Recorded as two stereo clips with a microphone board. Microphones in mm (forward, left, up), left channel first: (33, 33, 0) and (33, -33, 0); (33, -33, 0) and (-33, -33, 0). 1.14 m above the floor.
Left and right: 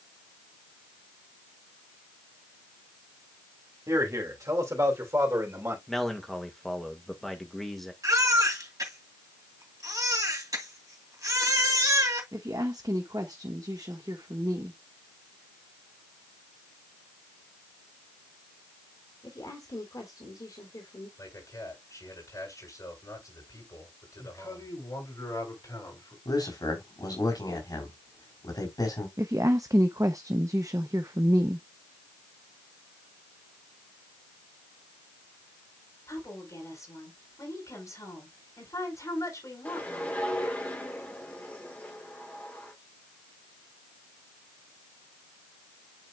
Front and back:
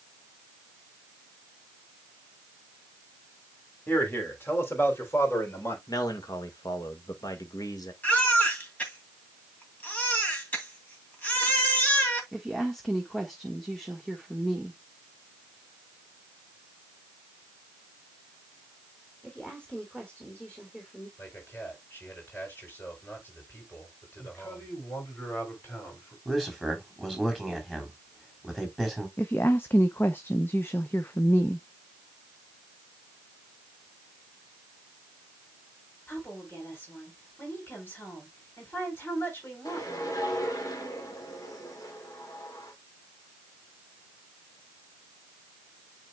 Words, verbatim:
Here, here, tell us about your father in the month. Melancholy followed, but by degrees... If you ask any questions, you shall hear from me. If you ask any questions, you shall hear from me. Like a cat, she had attached herself not to the people, but to the home. How wanted her out of town. For... Lucifer was looking at him with a bitten... If you ask any questions, you shall hear from me. Papa will get us one when he comes home and finds how much we want one.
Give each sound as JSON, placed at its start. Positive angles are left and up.
{"t": 3.9, "sound": "a man speaking", "azimuth_deg": -60, "distance_m": 3.0}
{"t": 5.9, "sound": "a man speaking", "azimuth_deg": 5, "distance_m": 1.7}
{"t": 8.0, "sound": "a baby crying", "azimuth_deg": -60, "distance_m": 2.5}
{"t": 12.3, "sound": "a woman speaking", "azimuth_deg": -85, "distance_m": 1.6}
{"t": 19.2, "sound": "a woman speaking", "azimuth_deg": 75, "distance_m": 3.0}
{"t": 21.2, "sound": "a man speaking", "azimuth_deg": 60, "distance_m": 7.0}
{"t": 24.2, "sound": "a man speaking", "azimuth_deg": 55, "distance_m": 6.0}
{"t": 26.2, "sound": "a man speaking", "azimuth_deg": 85, "distance_m": 3.5}
{"t": 29.2, "sound": "a woman speaking", "azimuth_deg": -55, "distance_m": 0.6}
{"t": 36.1, "sound": "a woman speaking", "azimuth_deg": 60, "distance_m": 6.5}
{"t": 39.6, "sound": "a whoosh", "azimuth_deg": 25, "distance_m": 2.5}